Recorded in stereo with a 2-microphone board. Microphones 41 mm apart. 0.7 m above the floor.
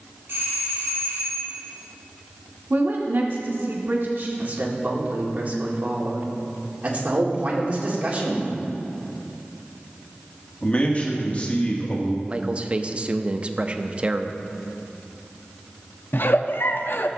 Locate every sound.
0.3 s a doorbell: 65° right (ahead or behind), 3 m
2.7 s a woman speaking: 60° right (ahead or behind), 1.3 m
4.4 s a man speaking: 35° right (ahead or behind), 1.9 m
6.8 s a man speaking: 30° right (ahead or behind), 2.5 m
10.6 s a man speaking: 35° left (ahead or behind), 1.4 m
12.3 s a man speaking: 30° right (ahead or behind), 0.6 m
16.1 s a giggle: 60° left (ahead or behind), 0.5 m